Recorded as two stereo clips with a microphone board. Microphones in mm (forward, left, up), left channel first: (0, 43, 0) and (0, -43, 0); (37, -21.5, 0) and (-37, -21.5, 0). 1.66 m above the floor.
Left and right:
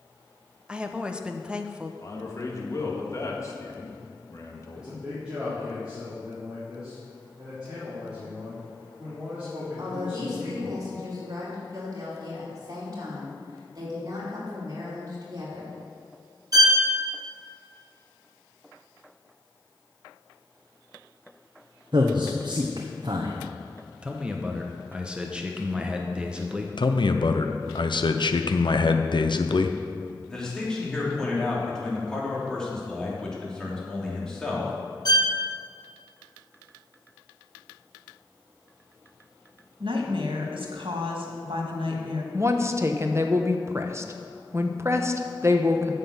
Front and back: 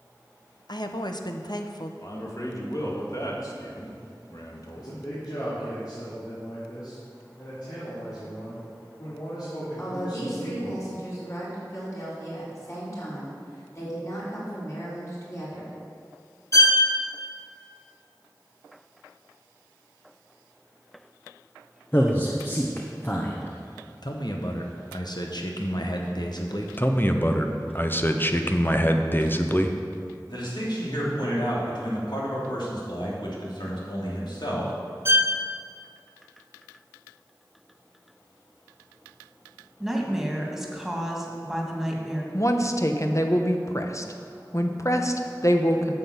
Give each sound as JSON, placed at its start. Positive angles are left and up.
{"t": 0.7, "sound": "a woman speaking", "azimuth_deg": -15, "distance_m": 0.9}
{"t": 2.0, "sound": "a man speaking", "azimuth_deg": 40, "distance_m": 1.9}
{"t": 4.8, "sound": "a man speaking", "azimuth_deg": -15, "distance_m": 3.5}
{"t": 9.8, "sound": "a woman speaking", "azimuth_deg": -45, "distance_m": 4.5}
{"t": 16.5, "sound": "a violin", "azimuth_deg": -50, "distance_m": 1.5}
{"t": 21.9, "sound": "a man speaking", "azimuth_deg": -65, "distance_m": 0.9}
{"t": 24.0, "sound": "a man speaking", "azimuth_deg": -15, "distance_m": 1.0}
{"t": 26.8, "sound": "a man speaking", "azimuth_deg": 60, "distance_m": 0.8}
{"t": 30.3, "sound": "a man speaking", "azimuth_deg": 5, "distance_m": 3.0}
{"t": 35.0, "sound": "a violin", "azimuth_deg": 125, "distance_m": 0.8}
{"t": 39.8, "sound": "a woman speaking", "azimuth_deg": -95, "distance_m": 2.0}
{"t": 42.3, "sound": "a woman speaking", "azimuth_deg": -40, "distance_m": 0.9}